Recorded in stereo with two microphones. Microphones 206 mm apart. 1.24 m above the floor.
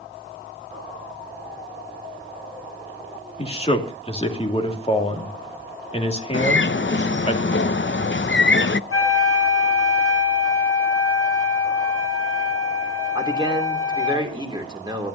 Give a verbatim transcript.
He shook as if he would have fallen. In his hand was a gun. I began to be very eager to know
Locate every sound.
3.4 s a man speaking: 25° left (ahead or behind), 2.5 m
6.3 s a bird: 60° left (ahead or behind), 0.5 m
8.9 s a flute: 75° left (ahead or behind), 3 m
13.2 s a man speaking: 20° right (ahead or behind), 3 m